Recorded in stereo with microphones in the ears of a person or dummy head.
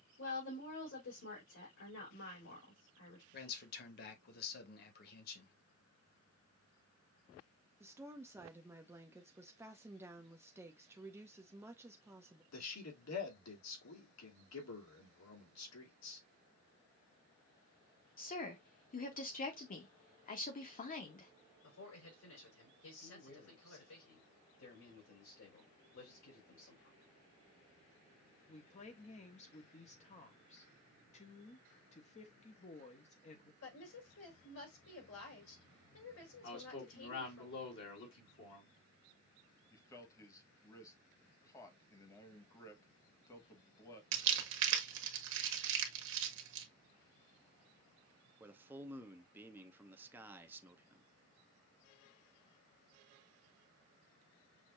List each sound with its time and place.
0.2 s a woman speaking: 65° left (ahead or behind), 3 m
3.3 s a man speaking: 55° left (ahead or behind), 1.5 m
7.8 s a woman speaking: 10° right (ahead or behind), 0.6 m
12.5 s a man speaking: 85° left, 2.5 m
18.2 s a woman speaking: 40° left (ahead or behind), 1.3 m
21.6 s a man speaking: 85° left, 4 m
23.0 s a man speaking: 70° left (ahead or behind), 3.5 m
28.5 s a woman speaking: 30° left (ahead or behind), 0.9 m
33.6 s a woman speaking: 85° left, 4 m
36.4 s a man speaking: 65° left (ahead or behind), 2 m
39.7 s a man speaking: 15° left (ahead or behind), 1.2 m
44.1 s crumpling: 70° right (ahead or behind), 1.4 m
48.4 s a man speaking: 5° right (ahead or behind), 0.6 m